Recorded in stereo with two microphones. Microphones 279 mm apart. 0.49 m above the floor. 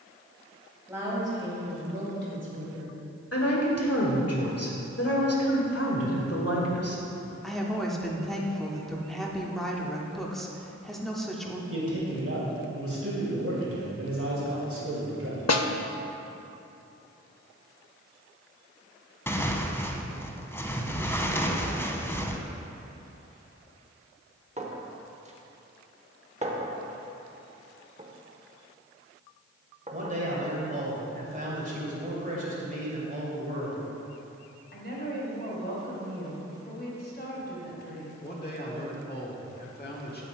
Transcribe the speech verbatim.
And I can tell you, Joyce, that I was confounded at the likeness. I have always been thankful that the happy writer of books has no such. Or- He had taken it up and was stooping to work again when his eyes caught the slip of a dress. One day I opened both and found that she was more precious to me than all the world. I never ate a more welcome meal before we had started in that dream. One day I opened both and found that she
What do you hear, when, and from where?
0.9 s a woman speaking: 10° right (ahead or behind), 3 m; by 3.0 s 60° right (ahead or behind), 2 m
3.3 s a woman speaking: 55° left (ahead or behind), 1.7 m
7.4 s a woman speaking: centre (ahead or behind), 0.9 m
11.7 s a man speaking: 50° right (ahead or behind), 3 m
15.5 s a snare drum: 65° left (ahead or behind), 0.5 m
19.3 s tearing paper: 10° left (ahead or behind), 0.6 m
24.6 s a clink: 25° right (ahead or behind), 0.8 m
29.9 s a man speaking: 30° right (ahead or behind), 2.5 m
34.7 s a woman speaking: 35° left (ahead or behind), 2 m
38.2 s a man speaking: 35° left (ahead or behind), 1.4 m